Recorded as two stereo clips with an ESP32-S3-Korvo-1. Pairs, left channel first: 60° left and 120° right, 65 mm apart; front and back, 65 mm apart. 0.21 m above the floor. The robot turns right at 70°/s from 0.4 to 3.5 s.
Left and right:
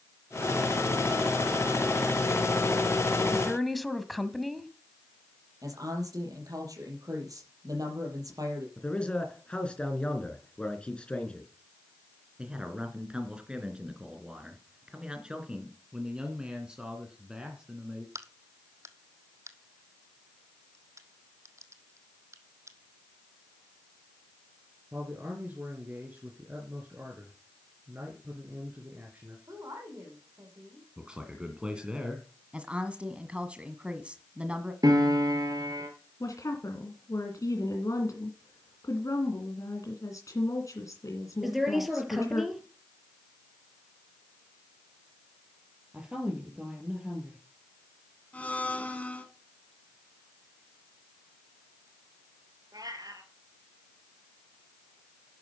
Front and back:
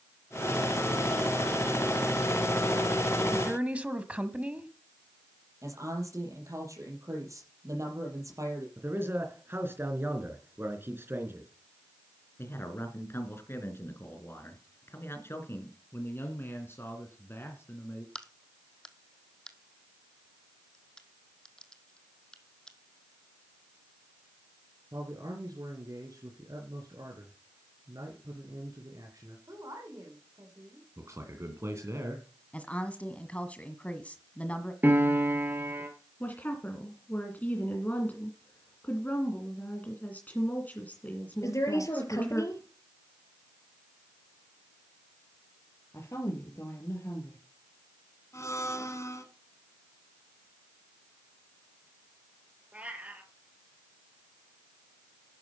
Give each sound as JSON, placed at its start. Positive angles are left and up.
{"t": 3.3, "sound": "a woman speaking", "azimuth_deg": 135, "distance_m": 1.2}
{"t": 5.6, "sound": "a woman speaking", "azimuth_deg": -145, "distance_m": 6.0}
{"t": 8.8, "sound": "a man speaking", "azimuth_deg": 130, "distance_m": 3.0}
{"t": 12.4, "sound": "a man speaking", "azimuth_deg": -45, "distance_m": 3.0}
{"t": 15.9, "sound": "a man speaking", "azimuth_deg": -45, "distance_m": 1.8}
{"t": 18.1, "sound": "a crack", "azimuth_deg": -80, "distance_m": 1.2}
{"t": 24.9, "sound": "a man speaking", "azimuth_deg": 180, "distance_m": 3.5}
{"t": 29.5, "sound": "a woman speaking", "azimuth_deg": -155, "distance_m": 8.0}
{"t": 31.0, "sound": "a man speaking", "azimuth_deg": 170, "distance_m": 2.0}
{"t": 32.5, "sound": "a woman speaking", "azimuth_deg": -60, "distance_m": 1.5}
{"t": 34.8, "sound": "a piano", "azimuth_deg": -120, "distance_m": 3.0}
{"t": 36.2, "sound": "a woman speaking", "azimuth_deg": 60, "distance_m": 2.0}
{"t": 41.4, "sound": "a woman speaking", "azimuth_deg": -35, "distance_m": 4.0}
{"t": 45.9, "sound": "a woman speaking", "azimuth_deg": -50, "distance_m": 4.0}
{"t": 48.3, "sound": "a blender", "azimuth_deg": 0, "distance_m": 2.0}
{"t": 52.7, "sound": "a cat meowing", "azimuth_deg": -110, "distance_m": 2.0}